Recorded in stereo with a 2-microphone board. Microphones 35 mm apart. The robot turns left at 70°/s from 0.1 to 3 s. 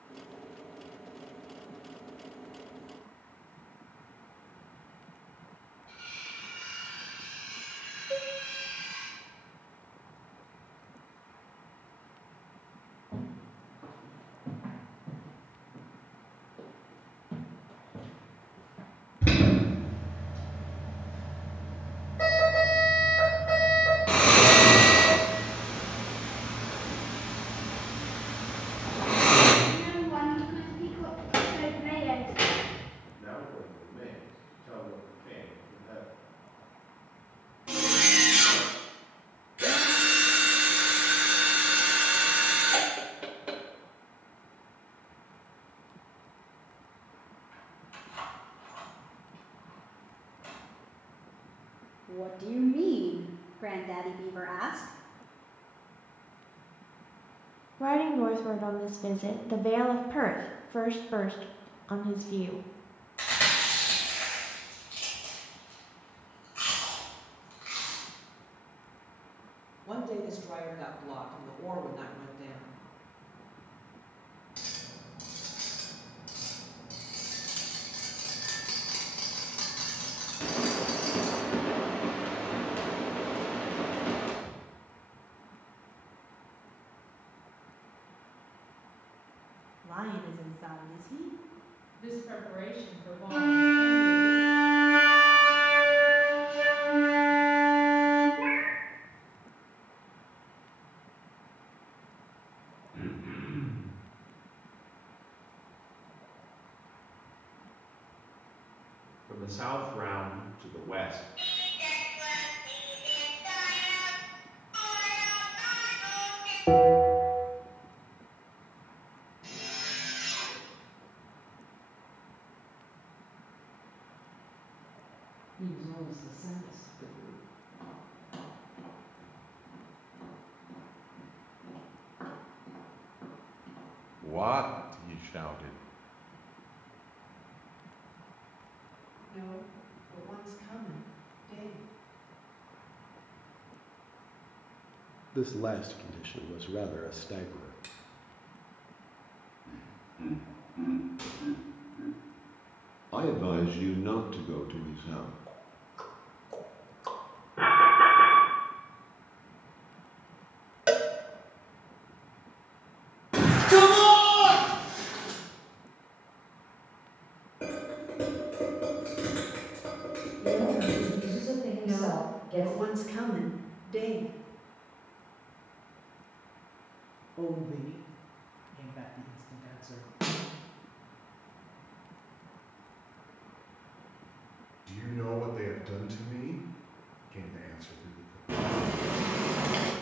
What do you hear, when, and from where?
5.9 s cutlery clinking: 55° left (ahead or behind), 1.9 m
8.1 s a cowbell: 15° right (ahead or behind), 1.0 m
13.1 s footsteps: 60° right (ahead or behind), 3 m; by 18.9 s 10° left (ahead or behind), 1.9 m
19.2 s an alarm: 70° left (ahead or behind), 3.5 m
24.1 s snoring: 35° left (ahead or behind), 0.9 m
29.6 s a child speaking: 40° left (ahead or behind), 1.4 m
33.0 s a man speaking: 80° left, 3.5 m
37.7 s a zipper: 35° right (ahead or behind), 1.6 m
39.6 s a drill: 65° right (ahead or behind), 1.4 m
43.0 s knocking: 40° right (ahead or behind), 2 m
47.5 s keys jangling: 65° left (ahead or behind), 3.5 m
52.1 s a woman speaking: 25° right (ahead or behind), 0.7 m
57.8 s a woman speaking: 45° left (ahead or behind), 0.5 m
63.2 s chewing: 75° left (ahead or behind), 2 m
69.9 s a woman speaking: 10° right (ahead or behind), 2.5 m
74.6 s a clink: 45° left (ahead or behind), 1.0 m
80.4 s a pop: 70° left (ahead or behind), 1.9 m
84.4 s a cupboard door: 75° left (ahead or behind), 3.5 m
89.8 s a woman speaking: 65° right (ahead or behind), 1.1 m
92.0 s a woman speaking: 60° left (ahead or behind), 3 m
93.3 s a flute: 70° right (ahead or behind), 2.5 m
98.4 s a cat meowing: 25° right (ahead or behind), 0.9 m
102.9 s throat clearing: 55° left (ahead or behind), 3.5 m
109.3 s a man speaking: 85° right, 1.6 m
111.4 s singing: 40° left (ahead or behind), 2 m
116.7 s a bell: 60° left (ahead or behind), 1.0 m
119.4 s a zipper: 5° left (ahead or behind), 1.0 m
125.6 s a woman speaking: 80° left, 3.5 m
127.7 s tapping: 70° left (ahead or behind), 1.8 m
134.2 s a man speaking: 60° right (ahead or behind), 0.6 m
139.3 s a woman speaking: 25° left (ahead or behind), 2.5 m
145.3 s a man speaking: 40° left (ahead or behind), 0.5 m
147.8 s a finger snap: 75° right (ahead or behind), 0.9 m
149.7 s laughter: centre (ahead or behind), 1.4 m
151.2 s a microwave: 50° left (ahead or behind), 2.5 m
153.1 s a man speaking: 60° left (ahead or behind), 0.8 m
155.5 s ticking: 5° left (ahead or behind), 1.3 m
157.6 s an alarm: 40° left (ahead or behind), 3 m
160.9 s a cowbell: 30° right (ahead or behind), 0.5 m
163.3 s a shout: 35° left (ahead or behind), 1.4 m
167.6 s dishes clattering: 60° left (ahead or behind), 3.5 m
170.4 s a woman speaking: 30° left (ahead or behind), 2.5 m
171.8 s a woman speaking: 5° left (ahead or behind), 2 m
177.4 s a man speaking: 40° left (ahead or behind), 0.8 m
180.2 s a snare drum: centre (ahead or behind), 0.9 m
184.9 s a man speaking: 5° left (ahead or behind), 1.1 m
188.5 s boiling: 75° right (ahead or behind), 0.9 m